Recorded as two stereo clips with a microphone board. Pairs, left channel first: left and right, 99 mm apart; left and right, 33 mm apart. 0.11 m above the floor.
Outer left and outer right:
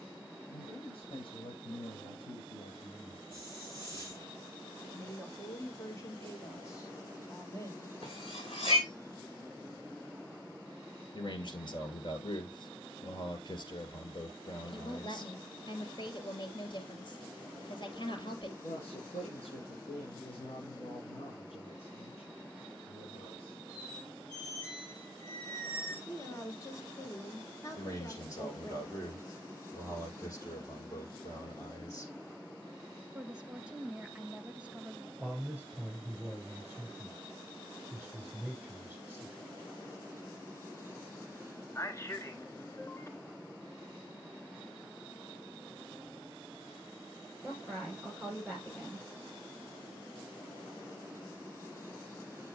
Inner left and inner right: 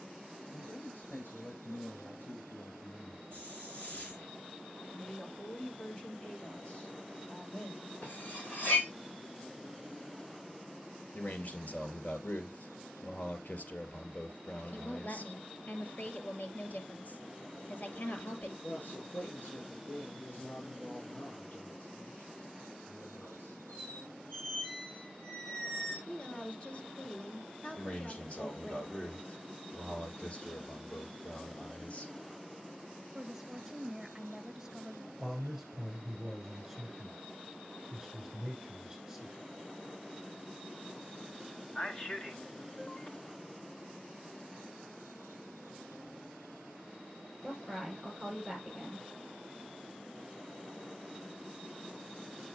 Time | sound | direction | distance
0.5 | a man speaking | 60° left (ahead or behind) | 5.5 m
3.3 | a hiss | 35° left (ahead or behind) | 8 m
4.8 | a woman speaking | 30° left (ahead or behind) | 3 m
8.0 | cutlery clinking | 70° left (ahead or behind) | 5 m
11.1 | a man speaking | 55° left (ahead or behind) | 1.9 m
14.6 | a woman speaking | 55° left (ahead or behind) | 2.5 m
18.6 | a man speaking | 75° left (ahead or behind) | 5 m
23.7 | a squeak | 25° left (ahead or behind) | 3 m
26.1 | a woman speaking | 35° left (ahead or behind) | 1.9 m
27.8 | a man speaking | 30° left (ahead or behind) | 4.5 m
33.1 | a woman speaking | 10° right (ahead or behind) | 1.4 m
35.2 | a man speaking | 15° right (ahead or behind) | 5 m
41.8 | a man speaking | 30° left (ahead or behind) | 1.3 m
47.4 | a woman speaking | 10° left (ahead or behind) | 6 m